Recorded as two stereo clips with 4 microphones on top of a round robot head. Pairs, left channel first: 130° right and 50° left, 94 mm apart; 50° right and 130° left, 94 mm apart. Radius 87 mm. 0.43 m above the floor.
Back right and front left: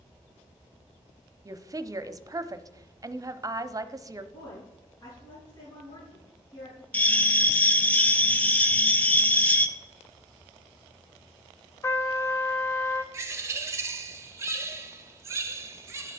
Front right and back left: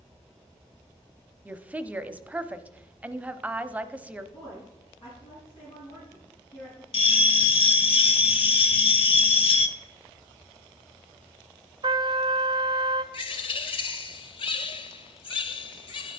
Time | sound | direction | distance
1.4 | a woman speaking | 65° left | 0.8 m
4.3 | a woman speaking | 85° right | 7 m
6.9 | a bell | 55° right | 0.8 m
11.8 | a trumpet | 170° left | 1.1 m
13.1 | a bird | 15° right | 0.5 m